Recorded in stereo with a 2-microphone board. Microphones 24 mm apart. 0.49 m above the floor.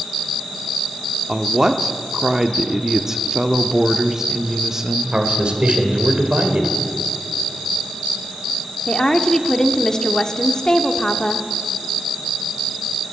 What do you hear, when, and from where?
1.3 s a woman speaking: 20° right (ahead or behind), 0.6 m
5.1 s a man speaking: 45° right (ahead or behind), 1.8 m
8.9 s a woman speaking: 30° left (ahead or behind), 0.8 m